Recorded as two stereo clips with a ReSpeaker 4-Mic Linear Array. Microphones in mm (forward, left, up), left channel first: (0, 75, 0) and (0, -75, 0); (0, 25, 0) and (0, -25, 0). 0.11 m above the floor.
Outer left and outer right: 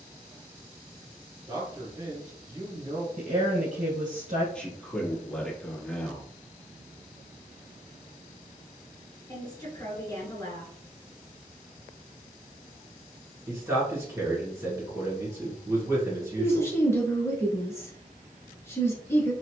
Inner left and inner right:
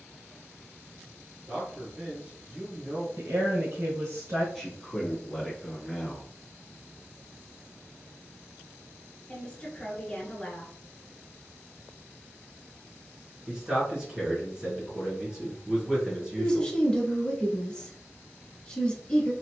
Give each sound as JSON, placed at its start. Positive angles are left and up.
{"t": 1.5, "sound": "a man speaking", "side_deg": -30, "distance_m": 1.6}
{"t": 3.2, "sound": "a woman speaking", "side_deg": -60, "distance_m": 2.0}
{"t": 4.5, "sound": "a man speaking", "side_deg": 5, "distance_m": 1.4}
{"t": 9.3, "sound": "a woman speaking", "side_deg": 25, "distance_m": 1.7}
{"t": 13.5, "sound": "a man speaking", "side_deg": -20, "distance_m": 1.9}
{"t": 16.4, "sound": "a woman speaking", "side_deg": 20, "distance_m": 1.2}